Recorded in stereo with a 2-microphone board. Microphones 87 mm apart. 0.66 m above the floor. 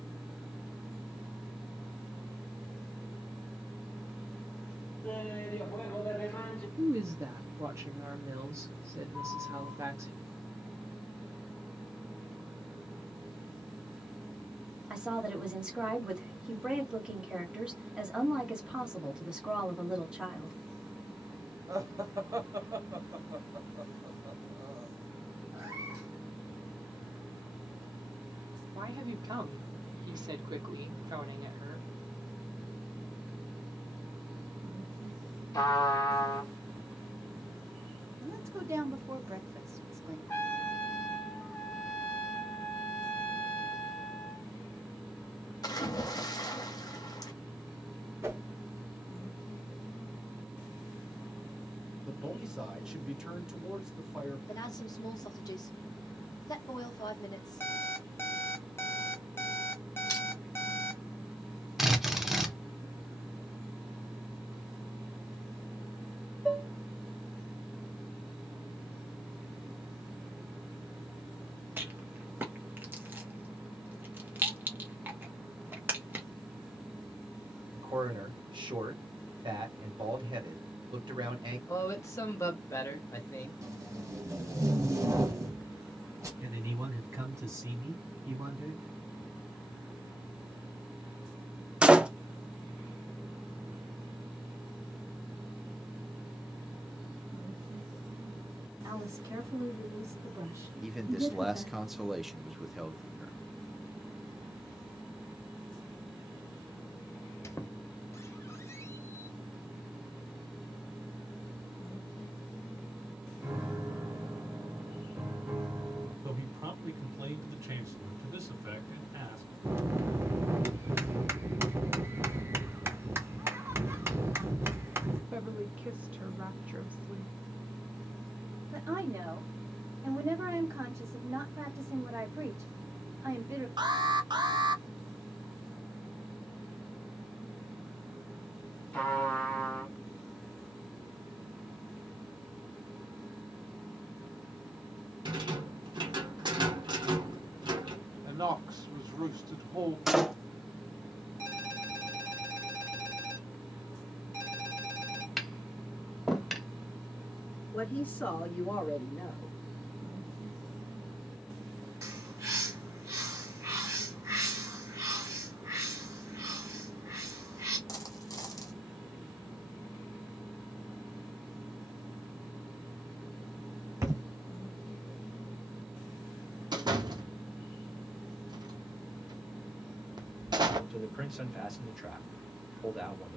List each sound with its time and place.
5.0 s laughter: 20° left (ahead or behind), 0.6 m
6.8 s a woman speaking: 35° right (ahead or behind), 0.6 m
9.1 s a flute: 15° right (ahead or behind), 1.6 m
14.9 s a woman speaking: 10° right (ahead or behind), 1.6 m
21.7 s laughter: 40° right (ahead or behind), 0.8 m
25.5 s a cat meowing: 40° right (ahead or behind), 1.5 m
28.8 s a woman speaking: 50° right (ahead or behind), 1.1 m
35.5 s a trumpet: 45° left (ahead or behind), 1.3 m
38.2 s a woman speaking: 35° right (ahead or behind), 0.9 m
40.3 s a trumpet: 30° left (ahead or behind), 1.0 m
45.6 s a splash: 50° left (ahead or behind), 0.9 m
48.2 s a whoosh: 35° right (ahead or behind), 1.3 m
52.0 s a man speaking: 10° right (ahead or behind), 1.4 m
54.5 s a woman speaking: 45° left (ahead or behind), 1.1 m
57.6 s an alarm clock: 25° left (ahead or behind), 0.6 m
60.1 s crushing: 40° left (ahead or behind), 1.6 m
61.8 s a drill: 5° right (ahead or behind), 0.9 m
66.5 s dishes clattering: 5° left (ahead or behind), 0.6 m
71.8 s a rattle: 25° right (ahead or behind), 1.0 m
77.7 s a man speaking: 65° right (ahead or behind), 1.2 m
81.7 s a man speaking: 35° left (ahead or behind), 1.0 m
83.6 s tape being pulled: 35° right (ahead or behind), 1.0 m
86.4 s a man speaking: 35° right (ahead or behind), 2 m
91.8 s a door slam: 10° right (ahead or behind), 0.6 m
98.8 s a woman speaking: 40° right (ahead or behind), 2 m
100.7 s a man speaking: 5° right (ahead or behind), 0.6 m
107.4 s a squeak: 30° left (ahead or behind), 0.5 m
113.4 s a piano: 20° right (ahead or behind), 1.2 m
116.2 s a man speaking: 40° right (ahead or behind), 1.7 m
119.6 s a bell: 30° right (ahead or behind), 0.6 m
125.3 s a woman speaking: 20° right (ahead or behind), 0.8 m
128.7 s a woman speaking: 35° right (ahead or behind), 1.5 m
133.8 s an alarm: 55° right (ahead or behind), 0.7 m
138.9 s a trumpet: 15° left (ahead or behind), 1.5 m
145.2 s a rattle: 60° right (ahead or behind), 1.1 m
148.2 s a man speaking: 50° right (ahead or behind), 1.1 m
150.1 s a door slam: 5° right (ahead or behind), 0.6 m
151.4 s a ringtone: 35° right (ahead or behind), 1.4 m
155.4 s tapping: centre (ahead or behind), 1.1 m
157.7 s a woman speaking: 20° left (ahead or behind), 1.1 m
162.0 s a bird: 35° right (ahead or behind), 1.7 m
167.9 s a dropped coin: 40° left (ahead or behind), 1.0 m
174.0 s a thud: 40° right (ahead or behind), 1.7 m
176.7 s a door slam: 55° right (ahead or behind), 0.7 m
180.9 s a man speaking: 5° right (ahead or behind), 1.4 m